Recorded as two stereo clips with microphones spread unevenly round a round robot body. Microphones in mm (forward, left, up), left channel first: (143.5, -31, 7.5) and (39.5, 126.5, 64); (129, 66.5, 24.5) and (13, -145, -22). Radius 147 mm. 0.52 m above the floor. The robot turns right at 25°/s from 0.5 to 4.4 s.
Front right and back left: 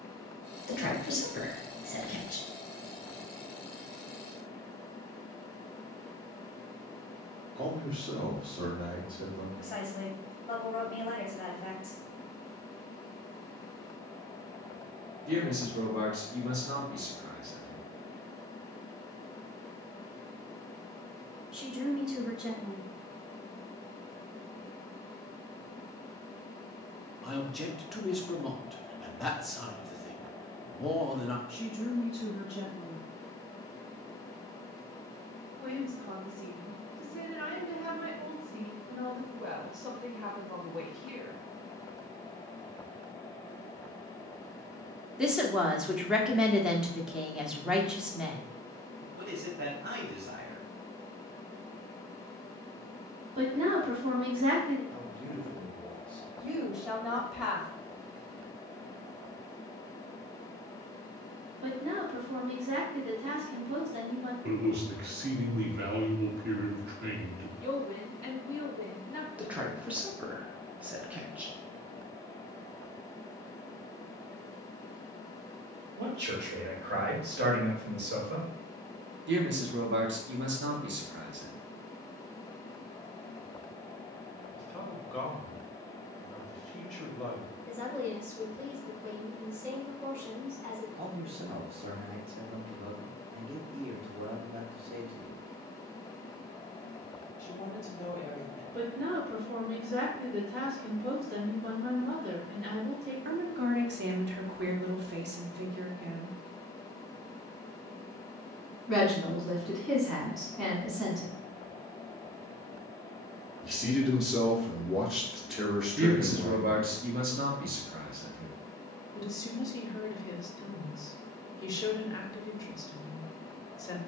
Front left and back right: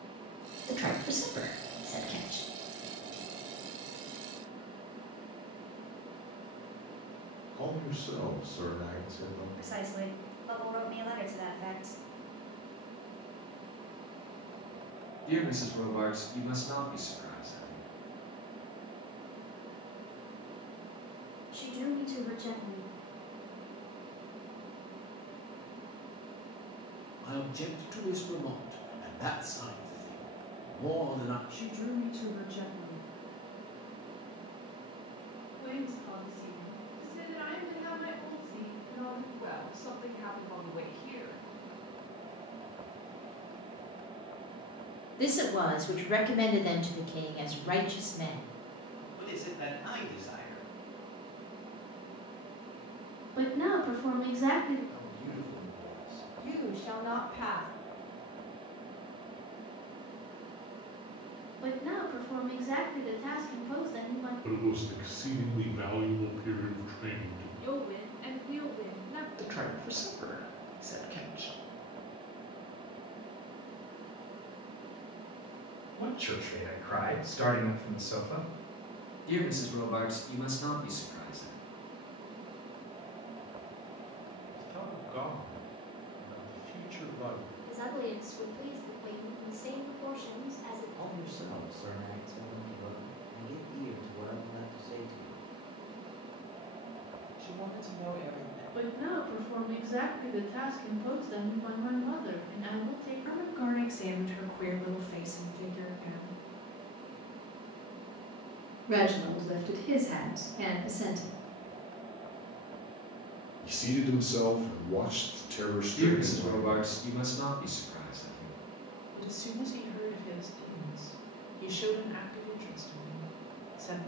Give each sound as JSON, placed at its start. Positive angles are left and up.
{"t": 0.7, "sound": "a woman speaking", "azimuth_deg": -65, "distance_m": 2.0}
{"t": 7.5, "sound": "a man speaking", "azimuth_deg": 55, "distance_m": 1.2}
{"t": 9.6, "sound": "a woman speaking", "azimuth_deg": -95, "distance_m": 0.7}
{"t": 15.3, "sound": "a man speaking", "azimuth_deg": 75, "distance_m": 1.3}
{"t": 21.5, "sound": "a woman speaking", "azimuth_deg": 20, "distance_m": 1.4}
{"t": 27.2, "sound": "a man speaking", "azimuth_deg": -25, "distance_m": 0.6}
{"t": 31.5, "sound": "a woman speaking", "azimuth_deg": 15, "distance_m": 2.0}
{"t": 35.6, "sound": "a woman speaking", "azimuth_deg": 20, "distance_m": 1.7}
{"t": 39.3, "sound": "a woman speaking", "azimuth_deg": 30, "distance_m": 1.9}
{"t": 45.2, "sound": "a woman speaking", "azimuth_deg": 15, "distance_m": 1.0}
{"t": 49.0, "sound": "a man speaking", "azimuth_deg": 85, "distance_m": 1.3}
{"t": 53.4, "sound": "a woman speaking", "azimuth_deg": -165, "distance_m": 1.1}
{"t": 54.9, "sound": "a man speaking", "azimuth_deg": 5, "distance_m": 1.7}
{"t": 56.4, "sound": "a woman speaking", "azimuth_deg": 30, "distance_m": 2.0}
{"t": 61.6, "sound": "a woman speaking", "azimuth_deg": 180, "distance_m": 0.9}
{"t": 64.4, "sound": "a man speaking", "azimuth_deg": 155, "distance_m": 1.0}
{"t": 67.6, "sound": "a woman speaking", "azimuth_deg": 0, "distance_m": 2.0}
{"t": 69.4, "sound": "a woman speaking", "azimuth_deg": -120, "distance_m": 0.6}
{"t": 76.0, "sound": "a man speaking", "azimuth_deg": 110, "distance_m": 1.4}
{"t": 79.3, "sound": "a man speaking", "azimuth_deg": 105, "distance_m": 0.9}
{"t": 84.5, "sound": "a man speaking", "azimuth_deg": -65, "distance_m": 0.9}
{"t": 87.7, "sound": "a woman speaking", "azimuth_deg": 5, "distance_m": 2.0}
{"t": 91.0, "sound": "a man speaking", "azimuth_deg": -170, "distance_m": 0.8}
{"t": 97.4, "sound": "a woman speaking", "azimuth_deg": -80, "distance_m": 0.8}
{"t": 98.7, "sound": "a woman speaking", "azimuth_deg": 135, "distance_m": 1.3}
{"t": 103.2, "sound": "a woman speaking", "azimuth_deg": 95, "distance_m": 1.0}
{"t": 108.9, "sound": "a woman speaking", "azimuth_deg": -125, "distance_m": 1.2}
{"t": 113.6, "sound": "a man speaking", "azimuth_deg": 15, "distance_m": 1.0}
{"t": 116.0, "sound": "a man speaking", "azimuth_deg": 110, "distance_m": 0.7}
{"t": 119.2, "sound": "a woman speaking", "azimuth_deg": -25, "distance_m": 0.9}